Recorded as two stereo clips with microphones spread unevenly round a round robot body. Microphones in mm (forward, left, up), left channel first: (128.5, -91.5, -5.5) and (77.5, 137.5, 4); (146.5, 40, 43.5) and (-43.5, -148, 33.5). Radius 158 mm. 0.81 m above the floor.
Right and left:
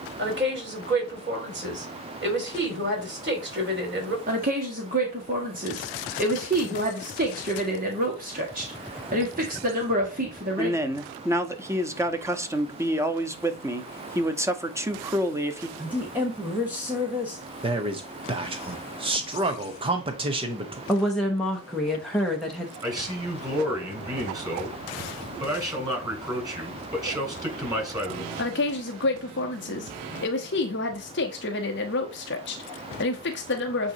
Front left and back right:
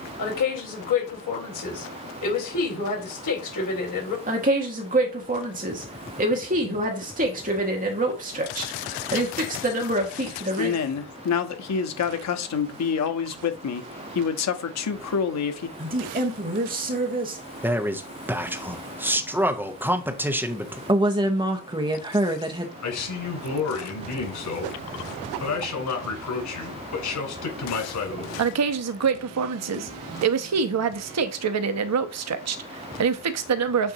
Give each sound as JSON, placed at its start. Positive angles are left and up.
{"t": 0.2, "sound": "a woman speaking", "azimuth_deg": 60, "distance_m": 3.0}
{"t": 4.3, "sound": "a woman speaking", "azimuth_deg": 165, "distance_m": 1.3}
{"t": 10.6, "sound": "a man speaking", "azimuth_deg": 25, "distance_m": 1.1}
{"t": 15.8, "sound": "a woman speaking", "azimuth_deg": -175, "distance_m": 1.2}
{"t": 17.6, "sound": "a man speaking", "azimuth_deg": 155, "distance_m": 0.6}
{"t": 20.9, "sound": "a woman speaking", "azimuth_deg": -155, "distance_m": 0.7}
{"t": 22.8, "sound": "a man speaking", "azimuth_deg": 25, "distance_m": 3.5}
{"t": 28.4, "sound": "a woman speaking", "azimuth_deg": -125, "distance_m": 0.8}